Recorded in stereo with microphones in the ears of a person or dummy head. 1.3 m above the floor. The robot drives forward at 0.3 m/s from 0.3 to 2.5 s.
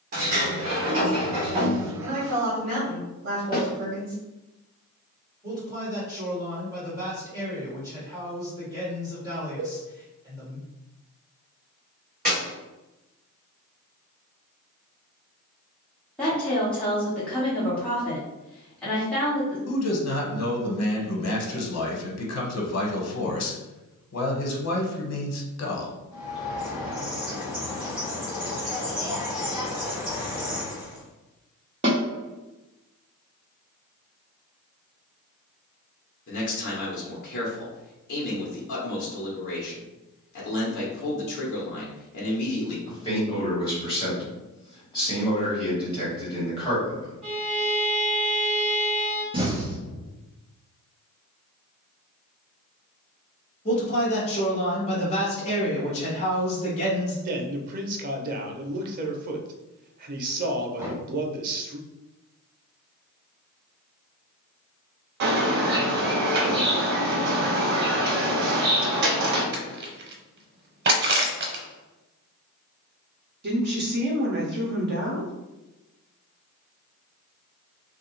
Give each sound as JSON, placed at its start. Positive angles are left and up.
{"t": 0.1, "sound": "a sliding door", "side_deg": -50, "distance_m": 1.1}
{"t": 2.0, "sound": "a woman speaking", "side_deg": -65, "distance_m": 1.0}
{"t": 3.5, "sound": "a snare drum", "side_deg": 20, "distance_m": 1.5}
{"t": 5.4, "sound": "a man speaking", "side_deg": -20, "distance_m": 1.6}
{"t": 9.6, "sound": "a cowbell", "side_deg": -65, "distance_m": 0.6}
{"t": 12.2, "sound": "a clap", "side_deg": -45, "distance_m": 1.7}
{"t": 16.2, "sound": "a woman speaking", "side_deg": 5, "distance_m": 1.5}
{"t": 19.7, "sound": "a man speaking", "side_deg": 85, "distance_m": 1.1}
{"t": 26.1, "sound": "a bird", "side_deg": -5, "distance_m": 1.5}
{"t": 31.8, "sound": "a snare drum", "side_deg": -35, "distance_m": 0.9}
{"t": 36.3, "sound": "a man speaking", "side_deg": 60, "distance_m": 0.9}
{"t": 42.9, "sound": "a man speaking", "side_deg": 20, "distance_m": 1.5}
{"t": 47.2, "sound": "a violin", "side_deg": -35, "distance_m": 1.6}
{"t": 49.3, "sound": "an explosion", "side_deg": -25, "distance_m": 0.5}
{"t": 53.6, "sound": "a man speaking", "side_deg": 35, "distance_m": 0.8}
{"t": 57.2, "sound": "a man speaking", "side_deg": -50, "distance_m": 0.5}
{"t": 60.8, "sound": "knocking", "side_deg": -15, "distance_m": 1.2}
{"t": 65.2, "sound": "a bird", "side_deg": -60, "distance_m": 0.5}
{"t": 69.5, "sound": "crushing", "side_deg": -50, "distance_m": 0.8}
{"t": 73.4, "sound": "a woman speaking", "side_deg": -50, "distance_m": 0.7}